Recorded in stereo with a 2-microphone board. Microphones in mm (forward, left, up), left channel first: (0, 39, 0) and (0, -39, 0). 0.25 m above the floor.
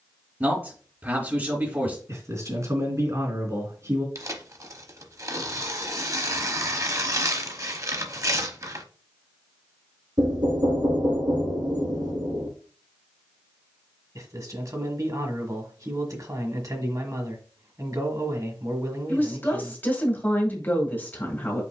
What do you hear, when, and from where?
0.4 s a man speaking: 30° right (ahead or behind), 1.6 m
2.1 s a man speaking: 45° right (ahead or behind), 2.5 m
4.2 s tearing paper: 45° right (ahead or behind), 0.7 m
10.2 s knocking: 70° right (ahead or behind), 2.5 m
14.2 s a man speaking: 50° right (ahead or behind), 1.4 m
19.1 s a woman speaking: 25° left (ahead or behind), 1.7 m